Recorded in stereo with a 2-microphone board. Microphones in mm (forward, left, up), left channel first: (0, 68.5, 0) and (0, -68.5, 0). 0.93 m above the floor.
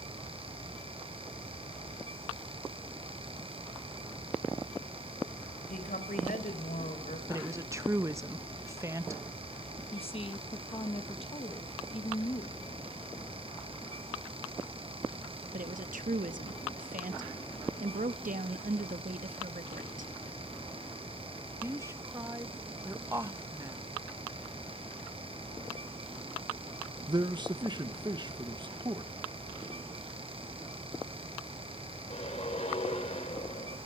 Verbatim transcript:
He comprehended, moreover, but it was a truism, a phantom. You see, Papa never told it, even you. But it was a truism, a phantom, and broke down under the weight of her regret. Huge pride, they're off now. There's sufficient fish for their support.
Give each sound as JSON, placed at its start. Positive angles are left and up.
{"t": 5.7, "sound": "a woman speaking", "side_deg": 85, "distance_m": 3.5}
{"t": 7.3, "sound": "a woman speaking", "side_deg": -20, "distance_m": 0.6}
{"t": 9.9, "sound": "a woman speaking", "side_deg": 45, "distance_m": 1.3}
{"t": 15.5, "sound": "a woman speaking", "side_deg": -75, "distance_m": 0.9}
{"t": 21.6, "sound": "a woman speaking", "side_deg": -20, "distance_m": 0.8}
{"t": 27.1, "sound": "a man speaking", "side_deg": -35, "distance_m": 1.0}
{"t": 32.1, "sound": "a whoosh", "side_deg": 50, "distance_m": 3.5}